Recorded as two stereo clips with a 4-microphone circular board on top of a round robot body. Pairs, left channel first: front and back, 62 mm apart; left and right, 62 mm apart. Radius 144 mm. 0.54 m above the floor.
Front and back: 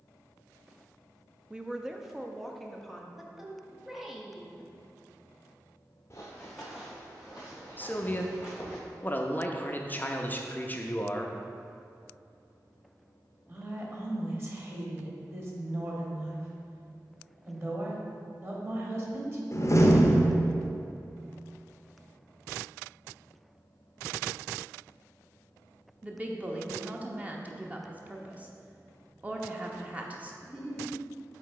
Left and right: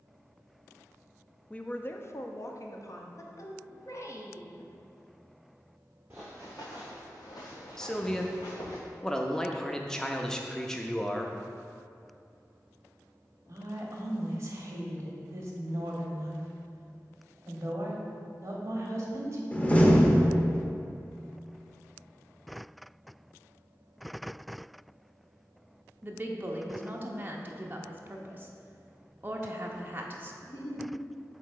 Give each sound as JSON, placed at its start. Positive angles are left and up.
{"t": 1.5, "sound": "a woman speaking", "azimuth_deg": 130, "distance_m": 0.6}
{"t": 3.2, "sound": "a woman speaking", "azimuth_deg": 95, "distance_m": 1.1}
{"t": 6.1, "sound": "running footsteps", "azimuth_deg": -35, "distance_m": 0.5}
{"t": 7.8, "sound": "a man speaking", "azimuth_deg": 20, "distance_m": 0.7}
{"t": 13.5, "sound": "a woman speaking", "azimuth_deg": -130, "distance_m": 1.5}
{"t": 19.5, "sound": "a door slam", "azimuth_deg": 25, "distance_m": 0.9}
{"t": 26.0, "sound": "a woman speaking", "azimuth_deg": -125, "distance_m": 0.8}
{"t": 30.4, "sound": "a giggle", "azimuth_deg": 105, "distance_m": 1.8}